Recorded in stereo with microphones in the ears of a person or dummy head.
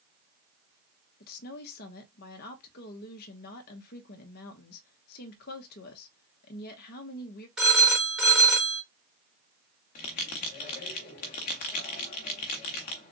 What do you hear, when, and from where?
1.2 s a woman speaking: 55° left (ahead or behind), 1.0 m
7.6 s a phone ringing: 5° right (ahead or behind), 0.7 m
9.9 s a bell: 30° left (ahead or behind), 0.8 m